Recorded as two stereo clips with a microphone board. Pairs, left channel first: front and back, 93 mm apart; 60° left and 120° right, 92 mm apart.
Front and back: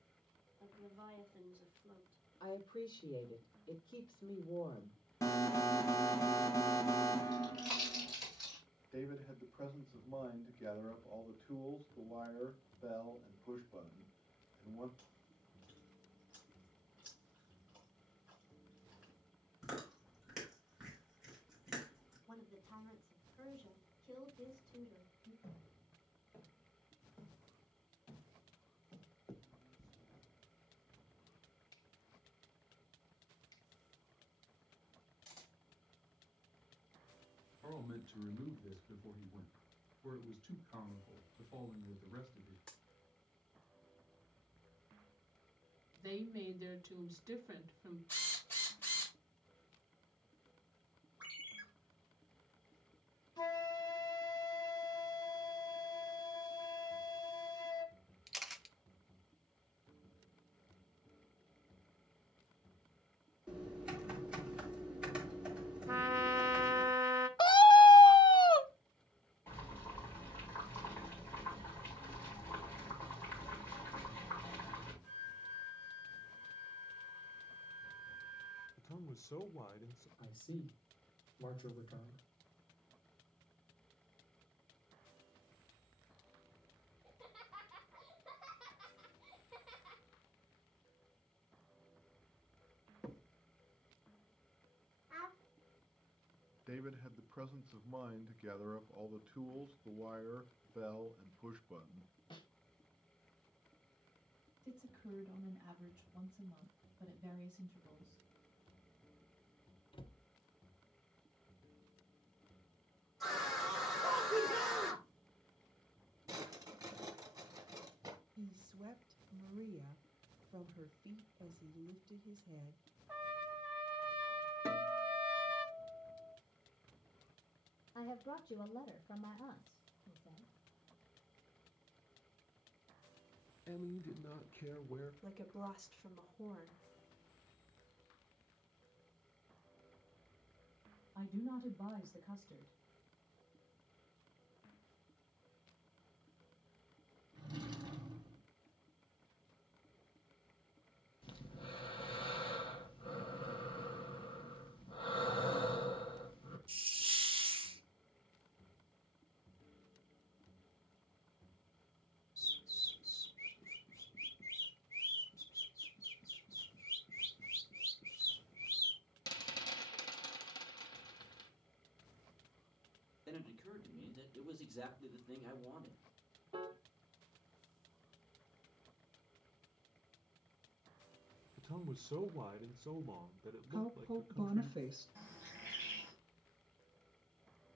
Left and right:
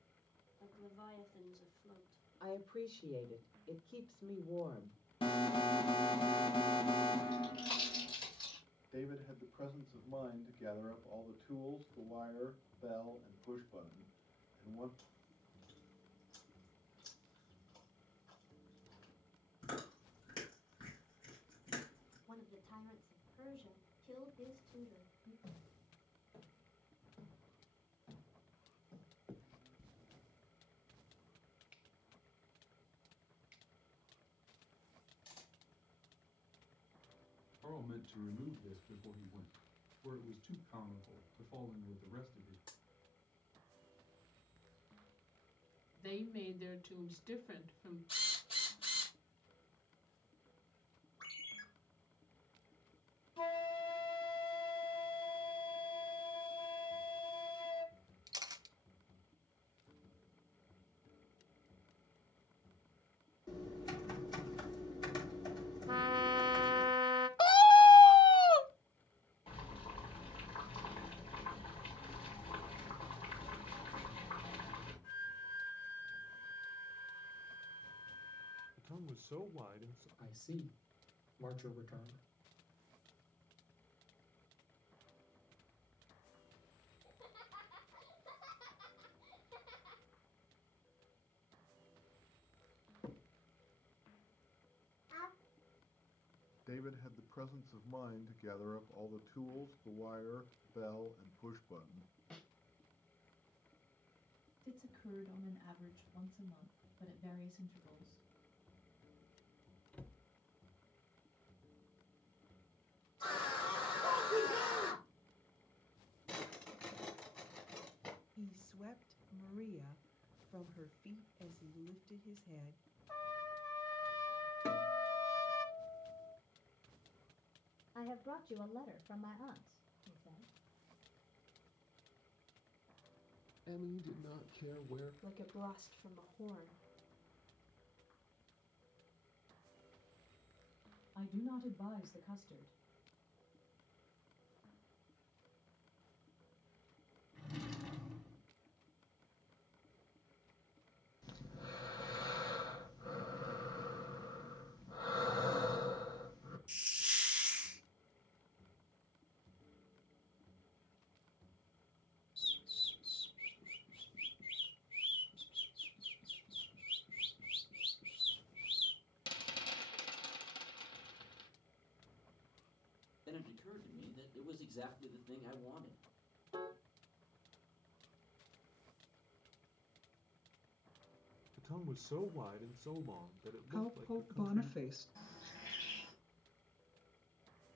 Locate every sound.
0.6 s a woman speaking: 110° left, 2.5 m
2.4 s a woman speaking: 30° left, 2 m
5.2 s an alarm: 55° left, 1.8 m
7.3 s a pop: 95° left, 6.5 m
8.9 s a man speaking: 80° left, 4.5 m
15.0 s chewing: 105° left, 4 m
19.6 s chewing: 90° left, 5 m
22.3 s a woman speaking: 85° left, 4.5 m
25.4 s footsteps: 45° left, 1.6 m; by 29.1 s 80° left, 3.5 m
29.3 s a finger snap: 45° right, 0.9 m
35.2 s a camera shutter: 85° left, 5 m
37.6 s a man speaking: 85° left, 7 m
42.7 s a dropped coin: 75° left, 1.6 m
46.0 s a woman speaking: 125° left, 2.5 m
48.1 s a drill: 70° left, 4 m
51.2 s a ringtone: 105° left, 4 m
53.4 s a flute: 40° left, 0.9 m
58.3 s a camera shutter: 95° right, 0.5 m
63.5 s typing on a keyboard: 100° left, 2.5 m
65.9 s a trumpet: 130° right, 0.8 m
67.4 s a scream: 30° left, 0.6 m
69.5 s boiling: 65° left, 4 m
75.0 s a flute: 95° left, 7 m
78.8 s a man speaking: 55° right, 0.7 m
80.2 s a man speaking: 25° left, 2.5 m
87.0 s laughter: 95° left, 1.3 m
93.0 s a crack: 85° left, 1.3 m
95.1 s a child speaking: 95° left, 1.6 m
96.7 s a man speaking: 105° left, 0.8 m
102.3 s a snare drum: 20° right, 1.3 m
104.6 s a woman speaking: 105° left, 6.5 m
109.9 s a cupboard door: 15° right, 0.6 m
113.2 s a scream: 90° left, 3.5 m
116.3 s a drawer: 135° left, 1.8 m
118.4 s a woman speaking: 140° left, 1.1 m
123.1 s a trumpet: 110° left, 1.9 m
124.7 s a guitar: 120° left, 1.5 m
128.0 s a woman speaking: 25° left, 1.0 m
133.7 s a woman speaking: 60° left, 0.7 m
135.2 s a woman speaking: 90° left, 1.8 m
141.2 s a woman speaking: 115° left, 6 m
147.3 s a drawer: 150° left, 1.3 m
151.2 s breathing: 20° left, 0.8 m
156.7 s a hiss: 165° left, 0.6 m
162.4 s a bird: 55° left, 1.1 m
169.3 s a rattle: 35° left, 1.3 m
173.3 s a man speaking: 95° left, 2.5 m
176.5 s a piano: 160° right, 0.5 m
181.6 s a man speaking: 170° right, 0.7 m
183.7 s a woman speaking: 140° left, 1.5 m
185.2 s a bird: 105° left, 6 m